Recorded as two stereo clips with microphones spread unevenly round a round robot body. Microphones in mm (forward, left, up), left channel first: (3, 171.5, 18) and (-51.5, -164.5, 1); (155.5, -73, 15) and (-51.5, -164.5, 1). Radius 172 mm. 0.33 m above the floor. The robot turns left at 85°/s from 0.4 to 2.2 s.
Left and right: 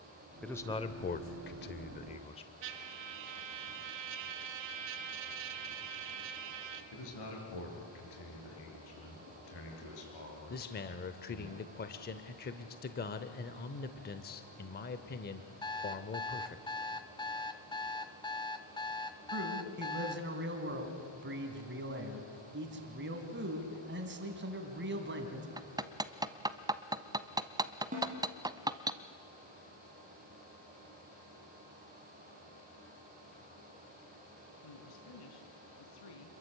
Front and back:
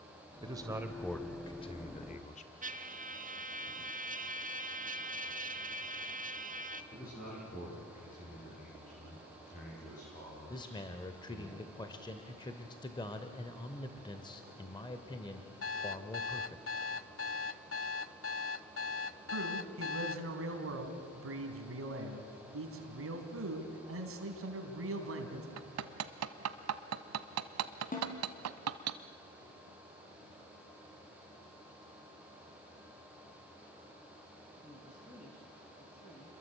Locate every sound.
0.4 s a man speaking: 175° left, 1.0 m; by 2.5 s 20° left, 1.0 m
2.6 s a trumpet: 100° right, 1.5 m
6.9 s a man speaking: 90° left, 6.5 m
10.5 s a man speaking: 75° left, 1.0 m
15.6 s an alarm clock: straight ahead, 0.8 m
19.3 s a man speaking: 155° right, 3 m
25.6 s hammering: straight behind, 0.7 m
27.9 s a snare drum: 30° right, 5.5 m
34.6 s a woman speaking: 95° left, 3.5 m